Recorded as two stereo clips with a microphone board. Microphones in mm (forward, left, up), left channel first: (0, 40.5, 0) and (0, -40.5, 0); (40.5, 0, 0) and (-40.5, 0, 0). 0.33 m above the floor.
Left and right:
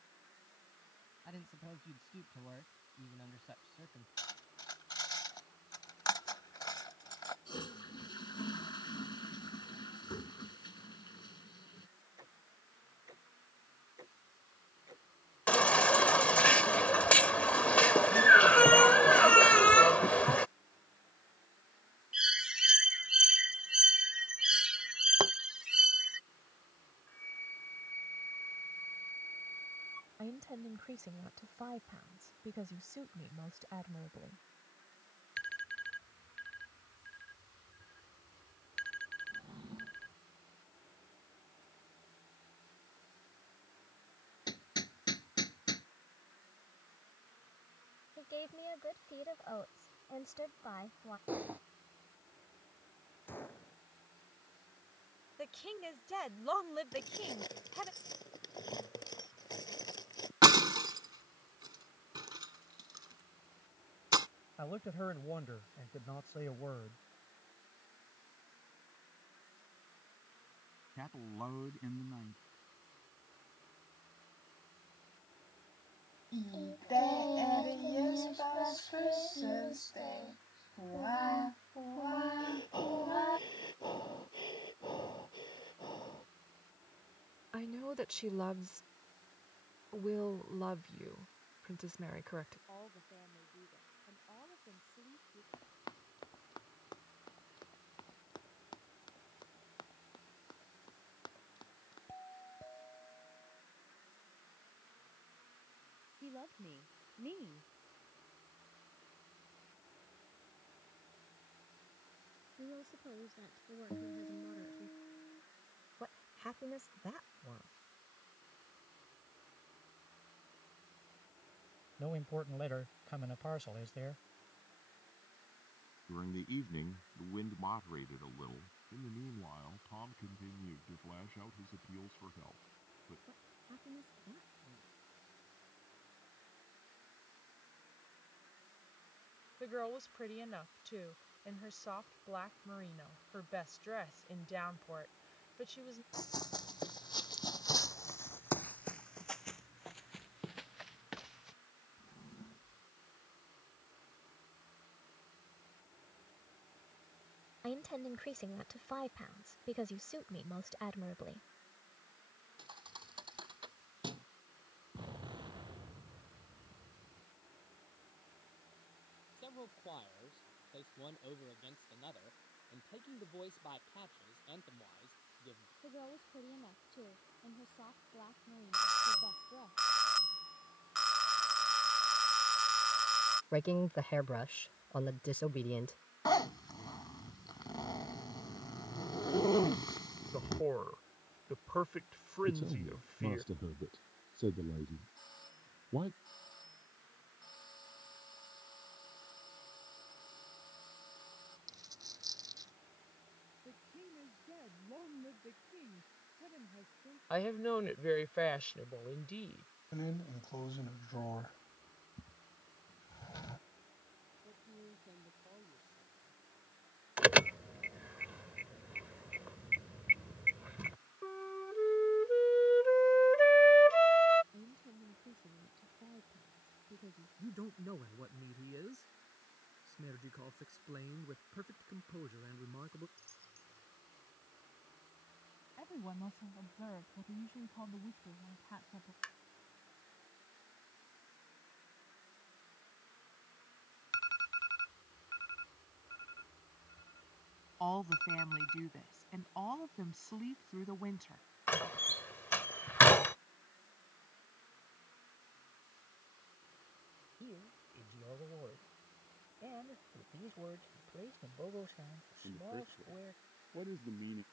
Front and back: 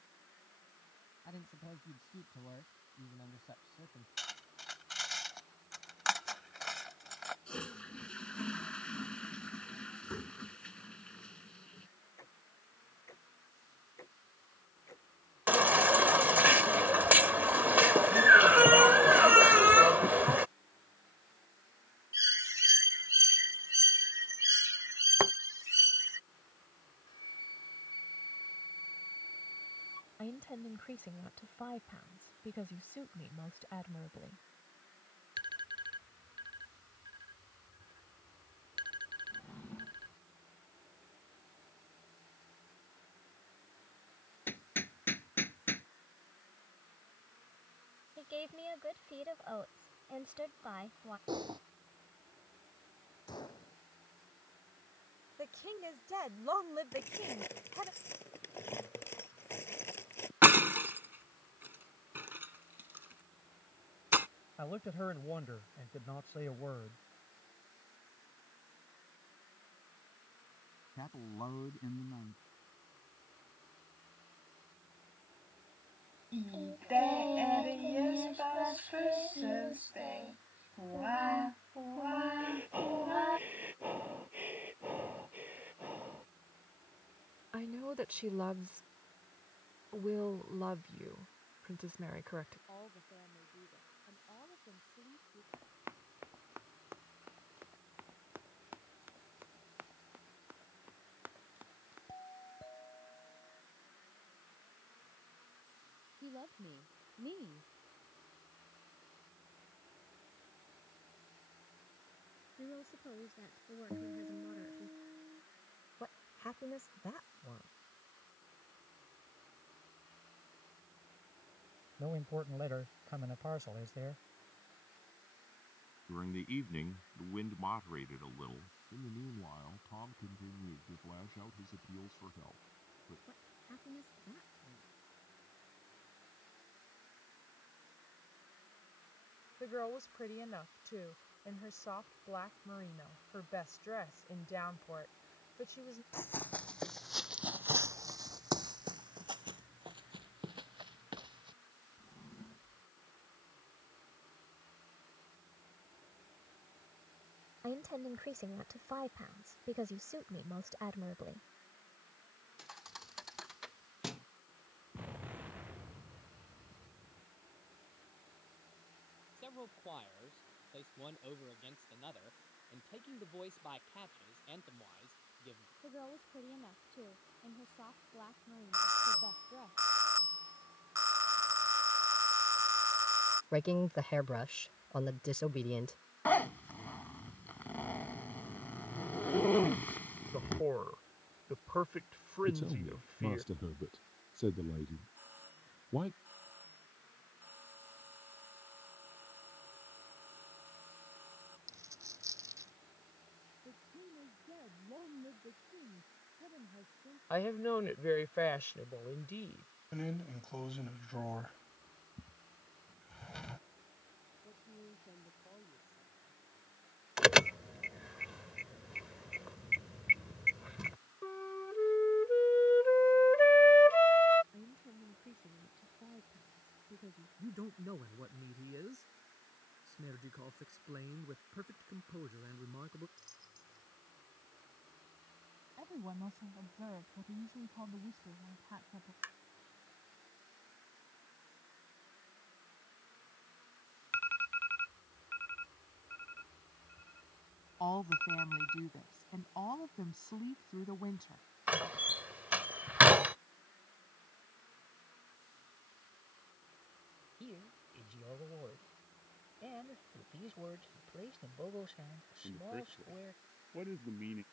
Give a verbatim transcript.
I didn't suppose you'd stoop to work, even under such circumstances. I intend increasing that to five pounds, because you suit me most admirably. He gave me a good feed of oats, and stood by while... The king is dead! Long live the king! Heaven... I looked at her in wonder, and could not say a word. Cattle lowed in the night. Dag er det Jespers fødselsdag. Hurra, hurra, hurra. I know that she loves, will love you, Princess Mary corrected. All the family do this, and all of them sleep with... He loved me. Me. We will suppose that the worker has a moderately... What happiness that was. No important letter come in a parcel, is there? During the evening, the wind moderated a little. In the meanwhile, Tom continued to flash out his appeals for help. But what happiness that was. The girl was pretty enough, too, in her soft black merino, her best dress in Downport, but she was... I intend increasing that to five pounds, because you suit me most admirably. Several choirs, placed one over against another, and taking the voice by catches, anthem-wise, give... The girl was pretty enough, too, in her soft black merino, her best dress. Raking the hairbrush on the disobedient... The horror, the perfect frenzy of fear. Master Herbert, said the lady. Why... The king is dead. Long live the king. Heaven has sent... I have known it very fashionable indeed. Opening and closing a drawer. What do you intend to call your son? I intend increasing it to five pounds, because you... You don't know in what need he is. Smerdikov explained with perfect composure and remarkable... Everyone must have observed what are usually called the whiskers on a cat's upper... All the family do this, and all of them sleep through the winter. Here is your reward. And with these words, he placed in Bobo's hand a small square... What is the meaning?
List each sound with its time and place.
1.2 s a man speaking: straight ahead
4.2 s cutlery clinking: 90° left
7.5 s a toilet flushing: 80° left
12.2 s ticking: 50° right
15.5 s a baby crying: 145° left
22.1 s a bird: 165° right
25.2 s boiling: 115° right
27.1 s a flute: 25° left
30.2 s a woman speaking: 60° right
35.4 s an alarm: 165° left
39.3 s a drawer: 70° right
44.5 s hammering: 65° left
48.2 s a woman speaking: 115° left
51.3 s typing on a keyboard: 160° right
53.3 s a gunshot: 25° left
55.4 s a woman speaking: straight behind
56.9 s keys jangling: 60° left
60.4 s breaking glass: 115° right
64.6 s a man speaking: 50° left
71.0 s a man speaking: 10° right
76.3 s singing: 115° left
82.4 s breathing: 115° left
87.5 s a woman speaking: 150° right
92.7 s a woman speaking: 25° left
95.5 s running footsteps: 125° left; by 102.0 s 110° left
102.1 s a doorbell: 30° left
106.2 s a woman speaking: 150° right
112.6 s a woman speaking: 55° right
113.9 s a guitar: 130° left
116.0 s a woman speaking: 10° right
122.0 s a man speaking: 175° left
126.1 s a man speaking: 70° left
128.9 s a man speaking: 20° left
133.3 s a woman speaking: 65° right
139.6 s a woman speaking: straight ahead
146.1 s running footsteps: 60° left; by 151.6 s 175° right
152.0 s a drawer: 55° left
157.6 s a woman speaking: 170° left
162.6 s a thud: 95° right
164.9 s an explosion: 110° right
169.4 s a man speaking: 75° left
175.8 s a woman speaking: 75° left
178.7 s a doorbell: 175° right
183.5 s a man speaking: 60° left
186.2 s a zipper: 65° left
190.3 s a man speaking: 145° right
192.4 s a man speaking: 95° right
195.2 s a doorbell: 115° left
201.7 s a dropped coin: 130° right
203.7 s a woman speaking: 150° right
207.3 s a woman speaking: 30° left
209.9 s a drawer: 80° left
214.4 s a woman speaking: 60° right
217.2 s an alarm: 115° right
221.2 s a flute: 30° left
224.5 s a woman speaking: 105° right
227.4 s a man speaking: 135° right
233.2 s a dropped coin: 150° right
235.8 s a woman speaking: 145° left
239.2 s tapping: 155° left
244.1 s an alarm: 60° left
247.8 s a woman speaking: straight ahead
251.7 s a door slam: 130° left
257.4 s a man speaking: 110° right
262.4 s a man speaking: 110° right